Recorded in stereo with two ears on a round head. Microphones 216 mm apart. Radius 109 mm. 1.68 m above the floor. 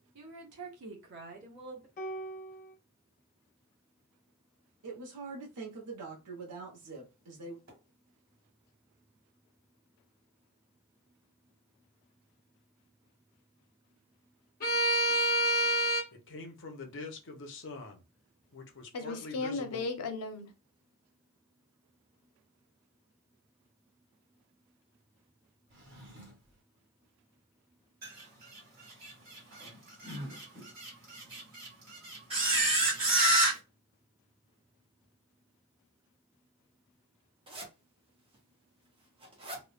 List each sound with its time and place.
0.1 s a woman speaking: 75° right (ahead or behind), 1.2 m; by 1.9 s 10° right (ahead or behind), 0.9 m
2.0 s a piano: 30° left (ahead or behind), 0.6 m
4.8 s a woman speaking: 75° right (ahead or behind), 1.0 m
7.7 s a splash: 45° right (ahead or behind), 2 m
14.6 s a violin: 40° left (ahead or behind), 1.0 m
16.1 s a man speaking: 50° left (ahead or behind), 0.7 m
18.9 s a woman speaking: 70° left (ahead or behind), 0.6 m
25.7 s a drawer: 50° right (ahead or behind), 2.0 m
28.0 s a bird: 40° right (ahead or behind), 1.9 m
32.3 s a camera shutter: 25° right (ahead or behind), 1.6 m
37.5 s a zipper: 25° right (ahead or behind), 0.9 m